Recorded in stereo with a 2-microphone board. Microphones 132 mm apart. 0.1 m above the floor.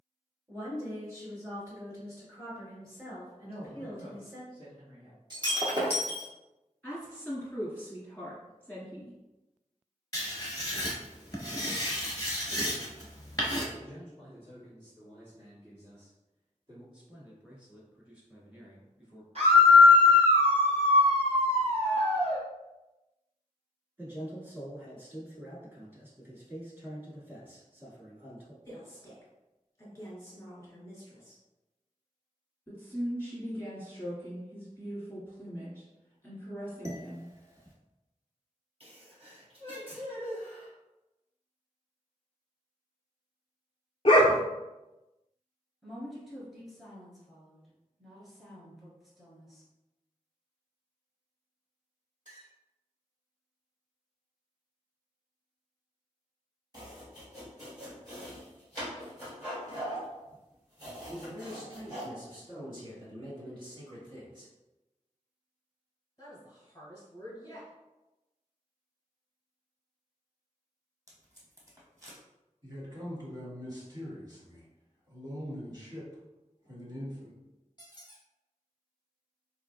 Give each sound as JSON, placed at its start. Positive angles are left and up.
{"t": 0.5, "sound": "a woman speaking", "side_deg": -20, "distance_m": 1.8}
{"t": 3.4, "sound": "a woman speaking", "side_deg": -30, "distance_m": 1.9}
{"t": 5.3, "sound": "breaking glass", "side_deg": -35, "distance_m": 0.8}
{"t": 6.8, "sound": "a woman speaking", "side_deg": 15, "distance_m": 1.3}
{"t": 10.1, "sound": "writing", "side_deg": 25, "distance_m": 0.8}
{"t": 13.8, "sound": "a man speaking", "side_deg": -35, "distance_m": 1.7}
{"t": 16.9, "sound": "a man speaking", "side_deg": -10, "distance_m": 1.1}
{"t": 19.4, "sound": "a scream", "side_deg": -50, "distance_m": 2.0}
{"t": 24.0, "sound": "a man speaking", "side_deg": -15, "distance_m": 1.1}
{"t": 28.6, "sound": "a woman speaking", "side_deg": 20, "distance_m": 1.3}
{"t": 32.7, "sound": "a woman speaking", "side_deg": 15, "distance_m": 1.4}
{"t": 36.9, "sound": "dishes clattering", "side_deg": -25, "distance_m": 0.8}
{"t": 38.8, "sound": "a sneeze", "side_deg": -45, "distance_m": 2.0}
{"t": 44.0, "sound": "a dog barking", "side_deg": 45, "distance_m": 0.5}
{"t": 45.8, "sound": "a woman speaking", "side_deg": 0, "distance_m": 1.3}
{"t": 52.2, "sound": "a clink", "side_deg": -65, "distance_m": 2.0}
{"t": 56.7, "sound": "chopping", "side_deg": -30, "distance_m": 1.8}
{"t": 61.1, "sound": "a man speaking", "side_deg": -35, "distance_m": 1.9}
{"t": 66.2, "sound": "a woman speaking", "side_deg": 30, "distance_m": 1.2}
{"t": 71.1, "sound": "tape being pulled", "side_deg": -25, "distance_m": 1.1}
{"t": 72.6, "sound": "a man speaking", "side_deg": -25, "distance_m": 1.7}
{"t": 77.8, "sound": "a squeak", "side_deg": 35, "distance_m": 0.9}